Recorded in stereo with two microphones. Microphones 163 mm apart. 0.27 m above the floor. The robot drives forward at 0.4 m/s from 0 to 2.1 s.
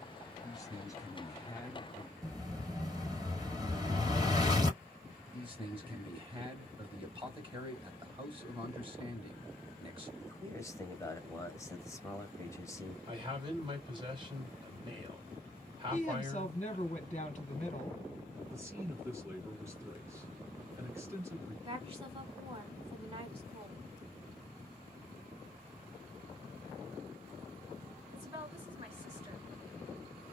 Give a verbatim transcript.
These things can be had. These things can be had of the apothecary at the House of Understanding next year. The weirdest thing about it was that the smaller creatures seemed... I have in my possession a nail. Half he iron. himself never went down to the middle. The scene of this labor was Thrace, an extensive... Wrap yourself up warm, for the night is cold. Isabel, this is my sister.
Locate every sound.
0.4 s a man speaking: 20° left (ahead or behind), 1.6 m
2.2 s an explosion: 25° right (ahead or behind), 1.3 m
5.3 s a man speaking: 30° right (ahead or behind), 1.3 m
10.2 s a man speaking: 20° left (ahead or behind), 1.0 m
13.1 s a man speaking: 30° right (ahead or behind), 1.9 m
15.9 s a woman speaking: 40° left (ahead or behind), 1.2 m
18.5 s a man speaking: 15° right (ahead or behind), 1.2 m
21.6 s a woman speaking: 35° right (ahead or behind), 1.2 m
28.1 s a woman speaking: 40° right (ahead or behind), 2.0 m